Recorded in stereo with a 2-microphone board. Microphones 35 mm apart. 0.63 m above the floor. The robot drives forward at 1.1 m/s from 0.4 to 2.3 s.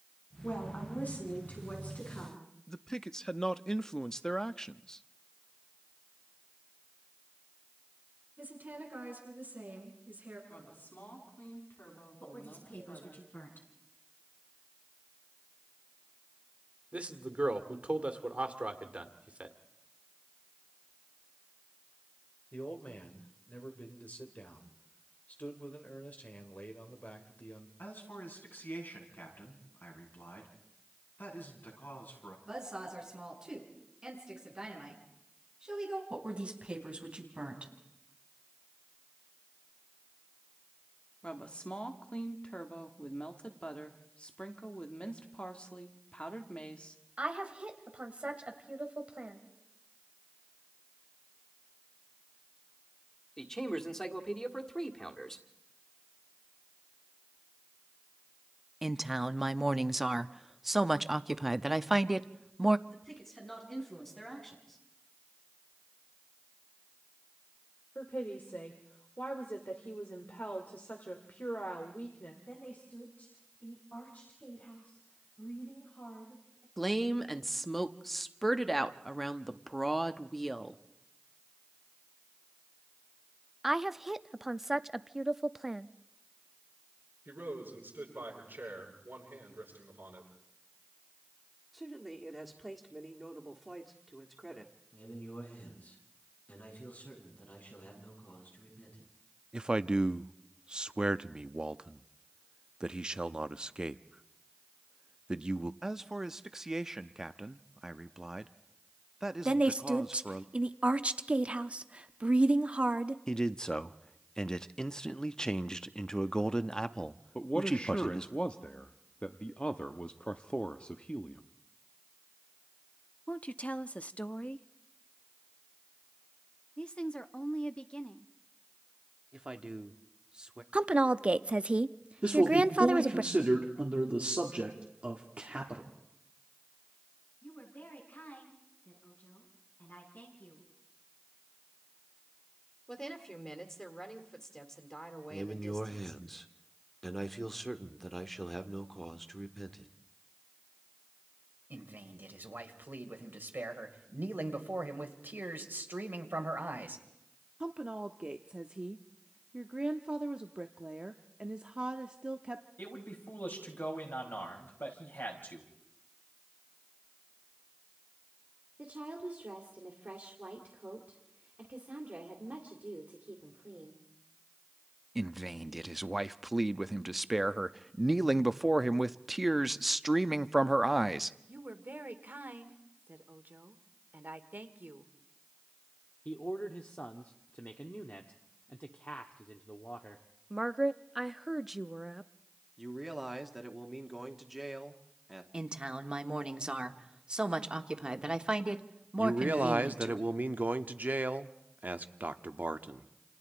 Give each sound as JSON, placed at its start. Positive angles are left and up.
{"t": 0.4, "sound": "a woman speaking", "side_deg": 60, "distance_m": 7.5}
{"t": 2.7, "sound": "a man speaking", "side_deg": 20, "distance_m": 0.5}
{"t": 8.4, "sound": "a woman speaking", "side_deg": -60, "distance_m": 8.5}
{"t": 10.5, "sound": "a woman speaking", "side_deg": 75, "distance_m": 6.0}
{"t": 12.2, "sound": "a woman speaking", "side_deg": 75, "distance_m": 6.0}
{"t": 16.9, "sound": "a man speaking", "side_deg": -40, "distance_m": 1.8}
{"t": 22.5, "sound": "a man speaking", "side_deg": 50, "distance_m": 2.5}
{"t": 27.8, "sound": "a man speaking", "side_deg": 80, "distance_m": 5.5}
{"t": 32.5, "sound": "a woman speaking", "side_deg": -20, "distance_m": 6.5}
{"t": 36.1, "sound": "a woman speaking", "side_deg": -35, "distance_m": 4.0}
{"t": 41.2, "sound": "a woman speaking", "side_deg": 35, "distance_m": 1.5}
{"t": 47.2, "sound": "a woman speaking", "side_deg": -35, "distance_m": 3.0}
{"t": 53.4, "sound": "a man speaking", "side_deg": 15, "distance_m": 1.7}
{"t": 58.8, "sound": "a woman speaking", "side_deg": -5, "distance_m": 0.7}
{"t": 62.9, "sound": "a man speaking", "side_deg": 10, "distance_m": 5.5}
{"t": 68.0, "sound": "a woman speaking", "side_deg": 65, "distance_m": 2.0}
{"t": 72.5, "sound": "a woman speaking", "side_deg": 55, "distance_m": 4.0}
{"t": 76.8, "sound": "a woman speaking", "side_deg": 5, "distance_m": 0.9}
{"t": 83.6, "sound": "a woman speaking", "side_deg": -5, "distance_m": 0.6}
{"t": 87.2, "sound": "a man speaking", "side_deg": -80, "distance_m": 9.5}
{"t": 91.7, "sound": "a man speaking", "side_deg": 5, "distance_m": 1.7}
{"t": 94.9, "sound": "a man speaking", "side_deg": 60, "distance_m": 8.0}
{"t": 99.5, "sound": "a man speaking", "side_deg": -25, "distance_m": 0.5}
{"t": 105.8, "sound": "a man speaking", "side_deg": -10, "distance_m": 0.6}
{"t": 109.5, "sound": "a woman speaking", "side_deg": -35, "distance_m": 0.9}
{"t": 113.3, "sound": "a man speaking", "side_deg": 20, "distance_m": 0.7}
{"t": 117.3, "sound": "a man speaking", "side_deg": 35, "distance_m": 0.8}
{"t": 123.3, "sound": "a woman speaking", "side_deg": 45, "distance_m": 0.7}
{"t": 126.8, "sound": "a woman speaking", "side_deg": 30, "distance_m": 0.9}
{"t": 129.3, "sound": "a man speaking", "side_deg": -25, "distance_m": 1.3}
{"t": 130.7, "sound": "a woman speaking", "side_deg": -35, "distance_m": 0.6}
{"t": 132.2, "sound": "a man speaking", "side_deg": -40, "distance_m": 1.8}
{"t": 137.4, "sound": "a woman speaking", "side_deg": 80, "distance_m": 6.5}
{"t": 142.9, "sound": "a woman speaking", "side_deg": 25, "distance_m": 1.7}
{"t": 145.3, "sound": "a man speaking", "side_deg": 10, "distance_m": 1.3}
{"t": 151.7, "sound": "a man speaking", "side_deg": -75, "distance_m": 2.5}
{"t": 157.6, "sound": "a woman speaking", "side_deg": -30, "distance_m": 0.9}
{"t": 162.8, "sound": "a man speaking", "side_deg": 75, "distance_m": 4.5}
{"t": 168.8, "sound": "a woman speaking", "side_deg": -55, "distance_m": 2.0}
{"t": 175.2, "sound": "a man speaking", "side_deg": -5, "distance_m": 0.6}
{"t": 181.5, "sound": "a woman speaking", "side_deg": -60, "distance_m": 1.7}
{"t": 186.2, "sound": "a man speaking", "side_deg": 50, "distance_m": 1.1}
{"t": 190.5, "sound": "a woman speaking", "side_deg": -5, "distance_m": 0.6}
{"t": 192.8, "sound": "a man speaking", "side_deg": -5, "distance_m": 1.2}
{"t": 195.5, "sound": "a woman speaking", "side_deg": -25, "distance_m": 1.3}
{"t": 199.2, "sound": "a man speaking", "side_deg": -55, "distance_m": 0.9}